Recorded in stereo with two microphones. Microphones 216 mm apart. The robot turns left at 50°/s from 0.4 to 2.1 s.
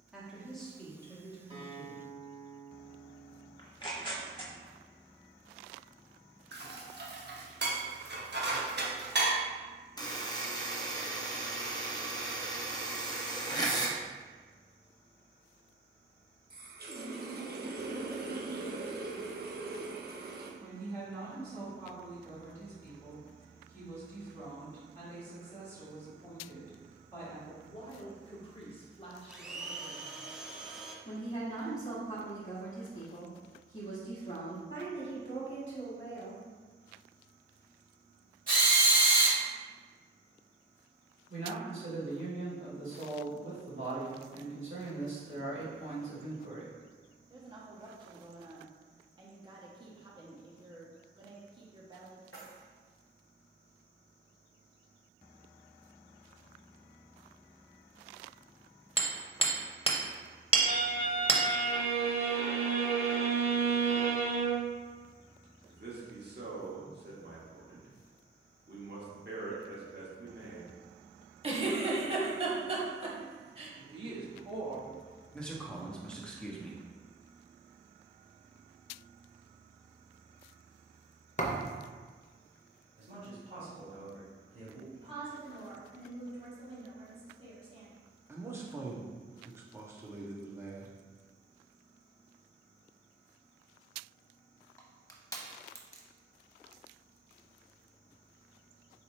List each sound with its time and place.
0.1 s a woman speaking: 175° right, 1.0 m; by 2.1 s 100° left, 1.0 m
1.5 s a guitar: 30° right, 1.5 m; by 3.5 s 60° right, 1.5 m
3.6 s tearing paper: 25° left (ahead or behind), 0.8 m
6.5 s dishes clattering: 55° right (ahead or behind), 0.7 m
10.0 s a buzzer: 20° left (ahead or behind), 0.7 m
16.5 s a running tap: 50° right (ahead or behind), 0.6 m
20.6 s a woman speaking: 15° left (ahead or behind), 1.6 m
27.5 s a woman speaking: 25° left (ahead or behind), 1.1 m
29.3 s a blender: 5° right (ahead or behind), 0.6 m
31.1 s a woman speaking: 35° left (ahead or behind), 1.1 m
34.7 s a woman speaking: 55° left (ahead or behind), 1.3 m
38.5 s a drill: 40° right (ahead or behind), 1.8 m
41.3 s a man speaking: 70° right (ahead or behind), 1.9 m
47.3 s a woman speaking: 20° right (ahead or behind), 0.7 m
52.3 s keys jangling: 75° left (ahead or behind), 1.0 m
59.0 s hammering: 30° left (ahead or behind), 0.6 m
60.6 s a violin: 80° right, 1.9 m
65.7 s a man speaking: 50° right (ahead or behind), 1.3 m
71.4 s a giggle: 30° right (ahead or behind), 0.8 m
73.8 s a woman speaking: 25° right (ahead or behind), 0.9 m
75.3 s a man speaking: 5° left (ahead or behind), 0.7 m
81.4 s a thud: 35° left (ahead or behind), 0.5 m
83.0 s a man speaking: 40° right (ahead or behind), 1.8 m
84.9 s a woman speaking: 35° right (ahead or behind), 2.0 m
88.3 s a man speaking: 10° right (ahead or behind), 0.7 m
94.8 s crushing: 15° left (ahead or behind), 0.6 m